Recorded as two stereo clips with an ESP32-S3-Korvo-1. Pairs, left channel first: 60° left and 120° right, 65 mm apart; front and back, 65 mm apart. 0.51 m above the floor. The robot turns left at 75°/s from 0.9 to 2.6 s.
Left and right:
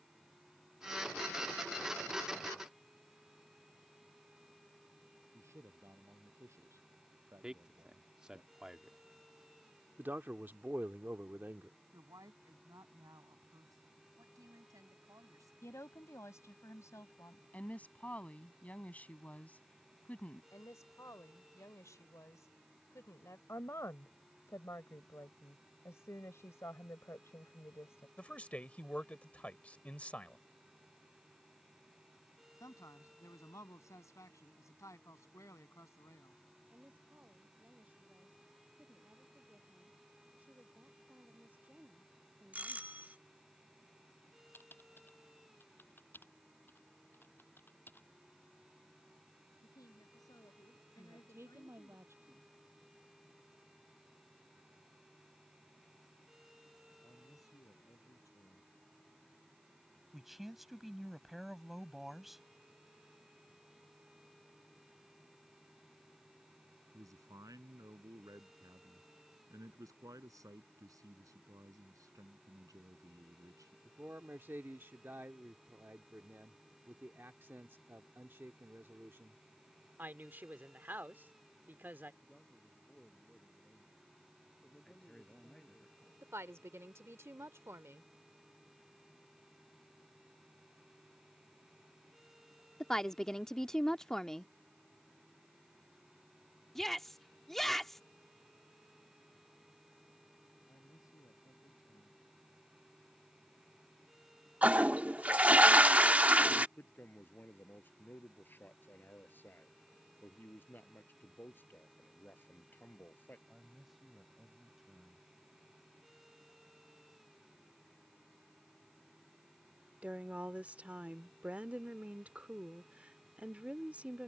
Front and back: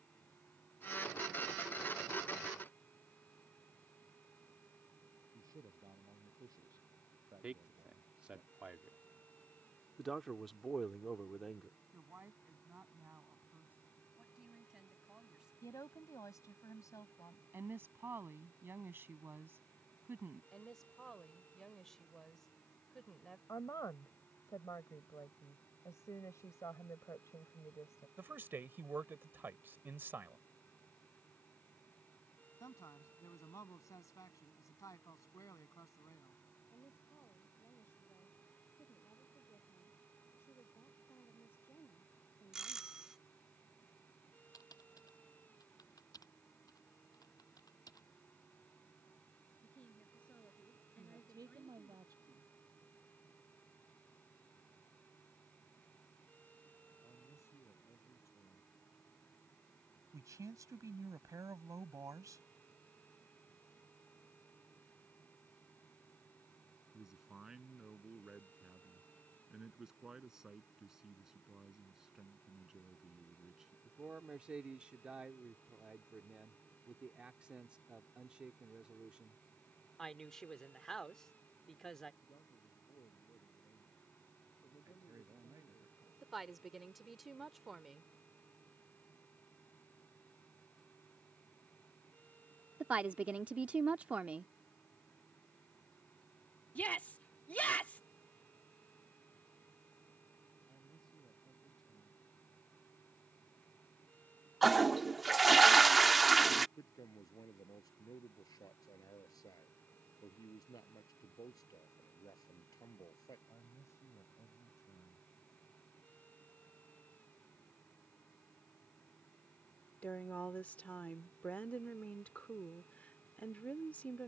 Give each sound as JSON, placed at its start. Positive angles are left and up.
{"t": 5.3, "sound": "a man speaking", "azimuth_deg": -160}
{"t": 7.4, "sound": "a man speaking", "azimuth_deg": -165}
{"t": 10.0, "sound": "a man speaking", "azimuth_deg": -90}
{"t": 11.9, "sound": "a woman speaking", "azimuth_deg": -120}
{"t": 14.2, "sound": "a woman speaking", "azimuth_deg": -105}
{"t": 15.6, "sound": "a woman speaking", "azimuth_deg": 25}
{"t": 17.5, "sound": "a woman speaking", "azimuth_deg": 125}
{"t": 20.5, "sound": "a woman speaking", "azimuth_deg": 80}
{"t": 23.5, "sound": "a woman speaking", "azimuth_deg": 25}
{"t": 28.2, "sound": "a man speaking", "azimuth_deg": 125}
{"t": 32.6, "sound": "a man speaking", "azimuth_deg": 30}
{"t": 36.7, "sound": "a woman speaking", "azimuth_deg": -55}
{"t": 42.5, "sound": "a doorbell", "azimuth_deg": -115}
{"t": 44.5, "sound": "typing on a keyboard", "azimuth_deg": 5}
{"t": 49.6, "sound": "a woman speaking", "azimuth_deg": 70}
{"t": 51.0, "sound": "a woman speaking", "azimuth_deg": -165}
{"t": 57.0, "sound": "a man speaking", "azimuth_deg": 40}
{"t": 60.1, "sound": "a man speaking", "azimuth_deg": 155}
{"t": 66.9, "sound": "a man speaking", "azimuth_deg": -100}
{"t": 73.8, "sound": "a man speaking", "azimuth_deg": -120}
{"t": 80.0, "sound": "a woman speaking", "azimuth_deg": -80}
{"t": 82.2, "sound": "a man speaking", "azimuth_deg": -25}
{"t": 84.8, "sound": "a man speaking", "azimuth_deg": 145}
{"t": 86.2, "sound": "a woman speaking", "azimuth_deg": -95}
{"t": 92.8, "sound": "a woman speaking", "azimuth_deg": 135}
{"t": 96.8, "sound": "a shout", "azimuth_deg": -20}
{"t": 100.7, "sound": "a man speaking", "azimuth_deg": 80}
{"t": 104.6, "sound": "a toilet flushing", "azimuth_deg": -95}
{"t": 106.8, "sound": "a man speaking", "azimuth_deg": 5}
{"t": 113.5, "sound": "a man speaking", "azimuth_deg": -30}
{"t": 120.0, "sound": "a woman speaking", "azimuth_deg": -60}